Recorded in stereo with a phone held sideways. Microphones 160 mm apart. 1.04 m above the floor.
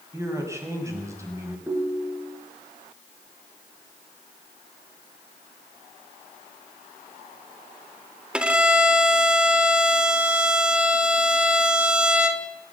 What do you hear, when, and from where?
0.1 s a man speaking: 20° right (ahead or behind), 6.5 m
1.7 s a ringtone: 15° right (ahead or behind), 5.5 m
8.3 s a violin: 5° right (ahead or behind), 1.9 m